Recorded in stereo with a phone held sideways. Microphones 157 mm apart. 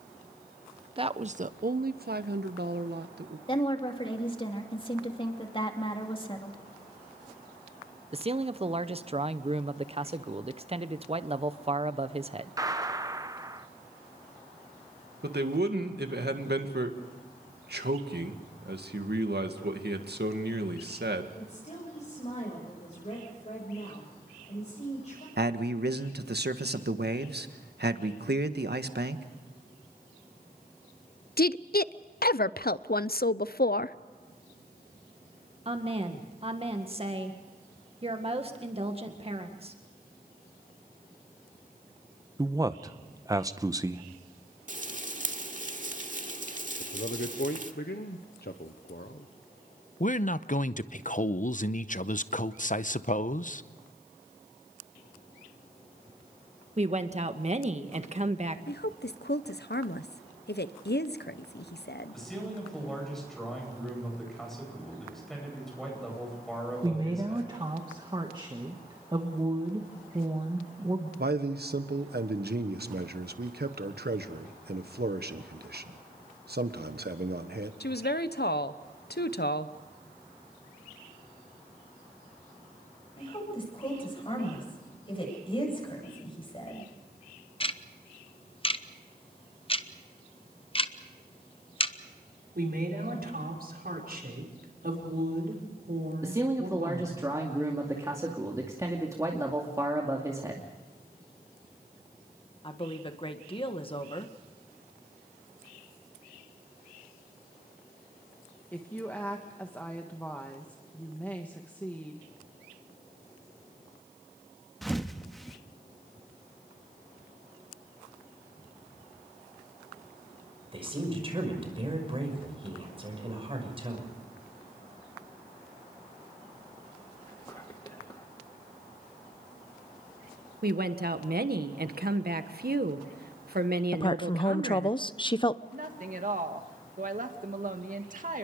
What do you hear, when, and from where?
1.0 s a woman speaking: 30° right (ahead or behind), 0.7 m; by 3.4 s 80° right, 1.4 m
3.5 s a woman speaking: 30° left (ahead or behind), 3 m
8.1 s a man speaking: 35° right (ahead or behind), 0.8 m
12.6 s a gunshot: 20° right (ahead or behind), 0.8 m
15.2 s a man speaking: 80° right, 2 m
21.4 s a woman speaking: 40° left (ahead or behind), 6.5 m
25.4 s a man speaking: 80° right, 1.4 m
31.4 s a woman speaking: 65° left (ahead or behind), 0.5 m
35.6 s a woman speaking: 35° right (ahead or behind), 1.8 m
42.4 s a man speaking: 20° right (ahead or behind), 0.9 m
44.7 s frying: 50° right (ahead or behind), 1.6 m
46.8 s a man speaking: 75° left (ahead or behind), 1.1 m
50.0 s a man speaking: 50° left (ahead or behind), 0.7 m
56.8 s a woman speaking: 40° right (ahead or behind), 1.4 m
58.7 s a woman speaking: 80° left, 0.9 m
62.1 s a man speaking: 5° left (ahead or behind), 10 m
66.8 s a woman speaking: 25° right (ahead or behind), 1.6 m
71.2 s a man speaking: 75° right (ahead or behind), 1.4 m
77.8 s a woman speaking: 75° left (ahead or behind), 1.0 m
83.2 s a woman speaking: 30° left (ahead or behind), 9 m
87.6 s ticking: 35° left (ahead or behind), 0.8 m
92.5 s a woman speaking: 65° right (ahead or behind), 5.5 m
96.2 s a man speaking: 20° right (ahead or behind), 2.5 m
102.6 s a woman speaking: 30° left (ahead or behind), 1.7 m
108.7 s a woman speaking: 10° left (ahead or behind), 1.5 m
114.8 s a thud: centre (ahead or behind), 1.0 m
120.7 s a woman speaking: 30° right (ahead or behind), 6 m
127.2 s whispering: 25° left (ahead or behind), 2 m
130.6 s a woman speaking: 65° right (ahead or behind), 1.4 m
133.9 s a woman speaking: 30° left (ahead or behind), 0.6 m
135.7 s a woman speaking: 50° right (ahead or behind), 1.8 m